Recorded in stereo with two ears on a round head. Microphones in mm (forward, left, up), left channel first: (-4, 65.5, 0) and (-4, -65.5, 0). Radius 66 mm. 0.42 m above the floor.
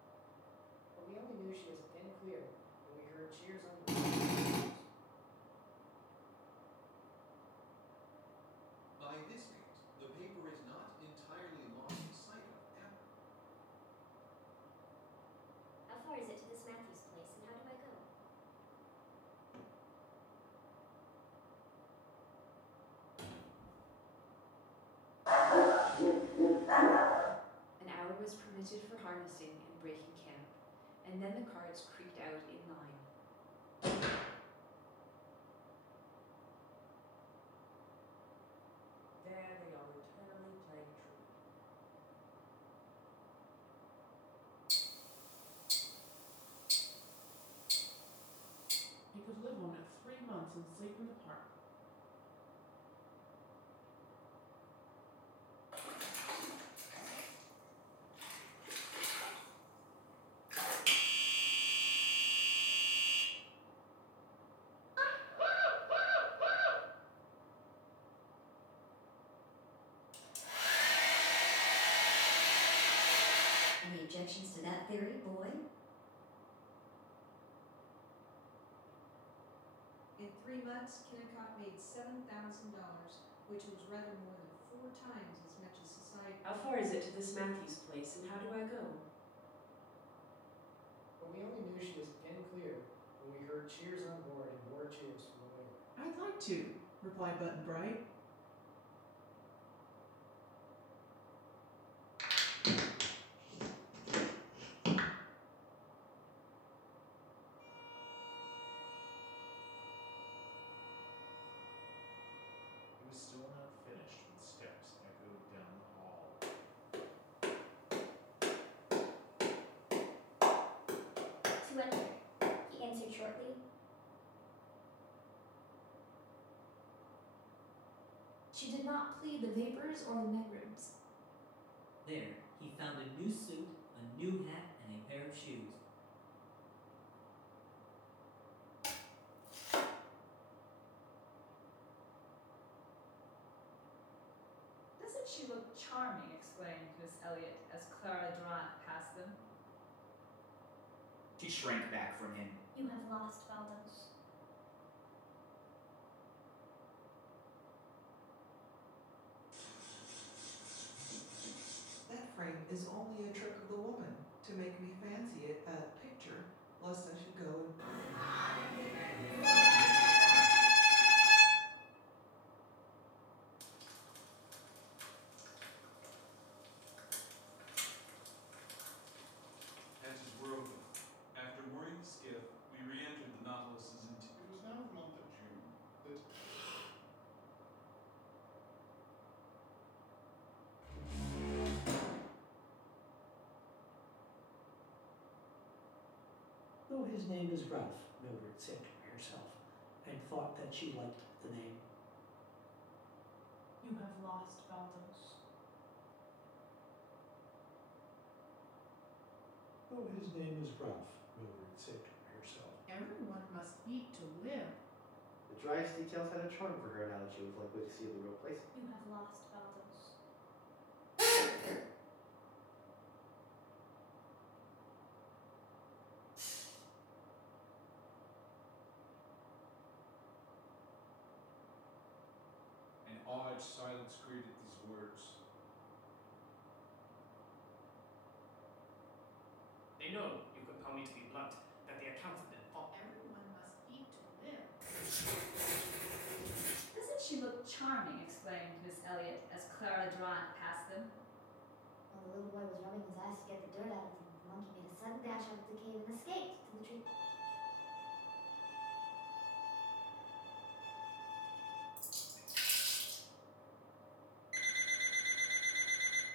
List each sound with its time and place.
1.0 s a man speaking: centre (ahead or behind), 1.2 m
3.9 s a drill: 35° left (ahead or behind), 1.0 m
9.0 s a man speaking: 60° right (ahead or behind), 1.7 m
11.9 s a snare drum: 40° right (ahead or behind), 1.4 m
15.9 s a woman speaking: 5° left (ahead or behind), 1.0 m
19.3 s a cupboard door: 5° right (ahead or behind), 0.8 m
23.2 s a cupboard door: 25° right (ahead or behind), 0.7 m
25.3 s a dog barking: 25° left (ahead or behind), 0.6 m
27.8 s a woman speaking: 5° left (ahead or behind), 0.7 m
33.8 s a whoosh: 30° left (ahead or behind), 0.7 m
39.2 s a woman speaking: 40° right (ahead or behind), 1.7 m
44.7 s ticking: 20° right (ahead or behind), 1.5 m
49.1 s a woman speaking: 20° left (ahead or behind), 1.4 m
55.7 s a splash: 10° right (ahead or behind), 0.7 m
60.9 s a bell: 50° right (ahead or behind), 0.9 m
65.0 s a scream: 55° right (ahead or behind), 1.8 m
70.1 s a hair dryer: 50° left (ahead or behind), 0.9 m
73.8 s a woman speaking: 15° left (ahead or behind), 1.2 m
80.2 s a woman speaking: 35° left (ahead or behind), 1.1 m
86.4 s a woman speaking: 10° left (ahead or behind), 1.7 m
91.2 s a man speaking: 35° right (ahead or behind), 1.4 m
96.0 s a woman speaking: 40° right (ahead or behind), 1.9 m
102.2 s a crack: 40° right (ahead or behind), 0.7 m
107.6 s a violin: 20° right (ahead or behind), 0.5 m
113.0 s a man speaking: 40° right (ahead or behind), 1.5 m
116.4 s a clap: 30° right (ahead or behind), 1.2 m
121.6 s a woman speaking: 20° left (ahead or behind), 0.8 m
128.5 s a woman speaking: 25° right (ahead or behind), 0.9 m
132.1 s a man speaking: 30° right (ahead or behind), 0.9 m
138.8 s chopping: 45° left (ahead or behind), 0.5 m
145.0 s a woman speaking: 10° left (ahead or behind), 1.0 m
151.4 s a man speaking: 25° right (ahead or behind), 0.9 m
152.7 s a woman speaking: 30° right (ahead or behind), 1.4 m
159.5 s scissors: 45° right (ahead or behind), 1.6 m
162.1 s a woman speaking: 40° right (ahead or behind), 1.7 m
167.8 s singing: 20° right (ahead or behind), 0.8 m
169.4 s a violin: 80° left, 1.0 m
173.6 s frying: 75° right (ahead or behind), 1.1 m
180.0 s a man speaking: 25° right (ahead or behind), 1.9 m
184.3 s a man speaking: 30° right (ahead or behind), 1.5 m
186.3 s breathing: 35° right (ahead or behind), 0.6 m
190.8 s a door slam: 60° left (ahead or behind), 1.1 m
196.9 s a man speaking: 20° left (ahead or behind), 0.8 m
203.8 s a woman speaking: 5° right (ahead or behind), 1.2 m
209.9 s a man speaking: 20° left (ahead or behind), 0.9 m
212.9 s a woman speaking: 45° right (ahead or behind), 1.3 m
215.5 s a man speaking: 15° left (ahead or behind), 0.9 m
218.7 s a woman speaking: 35° right (ahead or behind), 1.7 m
221.2 s a drill: 35° right (ahead or behind), 1.8 m
226.4 s a hiss: 20° right (ahead or behind), 0.7 m
233.0 s a man speaking: 20° right (ahead or behind), 1.0 m
240.0 s a man speaking: 5° right (ahead or behind), 1.0 m
242.9 s a woman speaking: 50° right (ahead or behind), 1.7 m
244.8 s writing: 55° right (ahead or behind), 1.4 m
246.9 s a woman speaking: 45° right (ahead or behind), 1.8 m
252.1 s a woman speaking: 5° left (ahead or behind), 1.3 m
257.1 s a violin: 70° left (ahead or behind), 0.8 m
262.0 s a splash: 35° right (ahead or behind), 0.9 m
264.5 s an alarm clock: 30° right (ahead or behind), 1.3 m